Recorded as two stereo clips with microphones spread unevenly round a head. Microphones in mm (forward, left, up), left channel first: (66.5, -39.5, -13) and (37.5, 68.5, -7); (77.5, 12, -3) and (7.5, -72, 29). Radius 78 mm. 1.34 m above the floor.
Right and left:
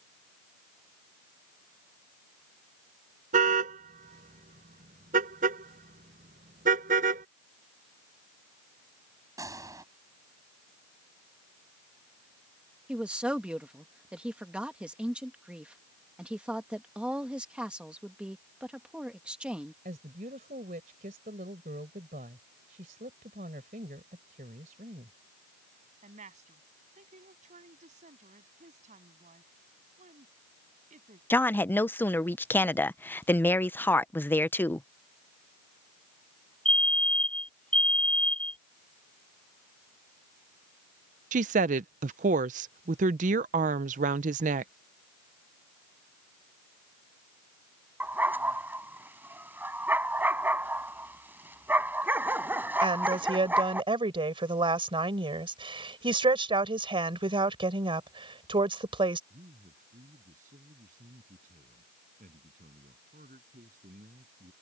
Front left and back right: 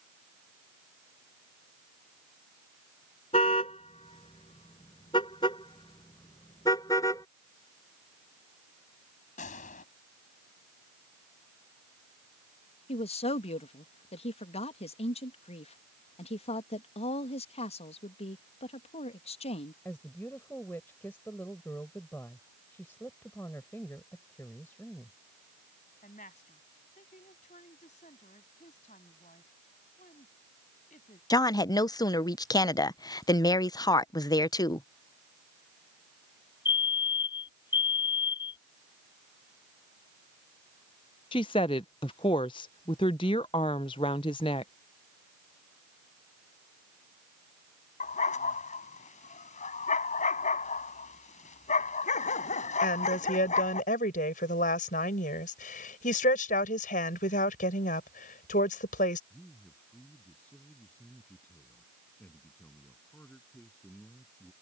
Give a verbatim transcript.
He was so beautiful that he forgot his ancient grief, and he thought that all his castles would be but a poor exchange. As the beautiful witch kissed the little girl good-bye, she slipped upon her finger a curious ring. And Master, thinking of turning dissenter of his tiny wife, when, if it... John had no sooner reached Canada than Mary's heart was there too. She said it, of course, with her dear arms round his neck. And as he had done every day for the last nine years, he stretched out his hand without getting up towards the place. You have freed the soul you sent to tell, and if you tell me a harder case than that, you...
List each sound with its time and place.
3.3 s a car horn: 110° left; by 7.2 s 125° left
9.4 s a gunshot: 45° left
12.9 s a woman speaking: 25° left
19.9 s a woman speaking: 130° left
26.0 s a woman speaking: 95° left
31.3 s a woman speaking: straight ahead
36.6 s a fire alarm: 5° left
41.3 s a woman speaking: 115° left
48.0 s a dog barking: 35° left
52.8 s a woman speaking: 65° left
59.3 s a man speaking: 135° left